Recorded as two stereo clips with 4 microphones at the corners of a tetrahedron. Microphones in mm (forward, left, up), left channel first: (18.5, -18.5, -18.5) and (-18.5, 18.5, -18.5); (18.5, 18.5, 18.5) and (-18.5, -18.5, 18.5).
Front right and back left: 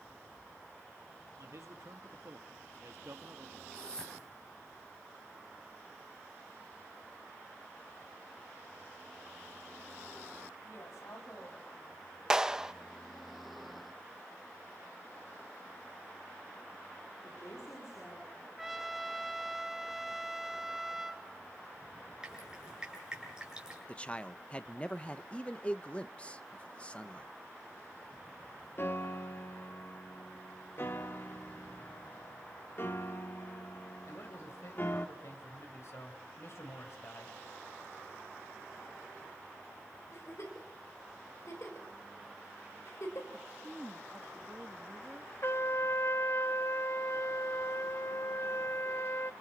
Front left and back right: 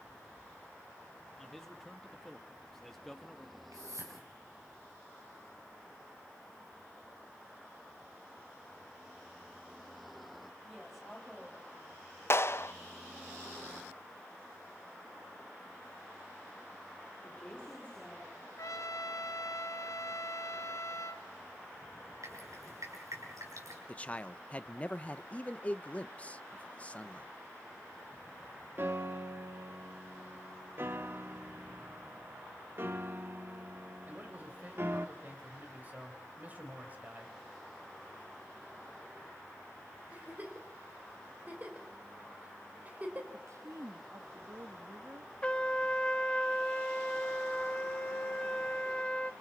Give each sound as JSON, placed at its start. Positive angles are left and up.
{"t": 1.4, "sound": "a man speaking", "azimuth_deg": 130, "distance_m": 1.7}
{"t": 3.7, "sound": "a whoosh", "azimuth_deg": -120, "distance_m": 7.5}
{"t": 10.6, "sound": "a woman speaking", "azimuth_deg": -45, "distance_m": 7.5}
{"t": 12.3, "sound": "a clap", "azimuth_deg": 60, "distance_m": 0.7}
{"t": 17.2, "sound": "a woman speaking", "azimuth_deg": -30, "distance_m": 9.5}
{"t": 18.6, "sound": "a trumpet", "azimuth_deg": 50, "distance_m": 2.5}
{"t": 22.2, "sound": "dripping", "azimuth_deg": -150, "distance_m": 8.0}
{"t": 23.9, "sound": "a man speaking", "azimuth_deg": 5, "distance_m": 1.0}
{"t": 28.8, "sound": "a piano", "azimuth_deg": -90, "distance_m": 1.5}
{"t": 34.1, "sound": "a man speaking", "azimuth_deg": -75, "distance_m": 3.5}
{"t": 40.1, "sound": "a giggle", "azimuth_deg": -75, "distance_m": 5.0}
{"t": 43.3, "sound": "a woman speaking", "azimuth_deg": -155, "distance_m": 1.5}
{"t": 45.4, "sound": "a trumpet", "azimuth_deg": -25, "distance_m": 1.2}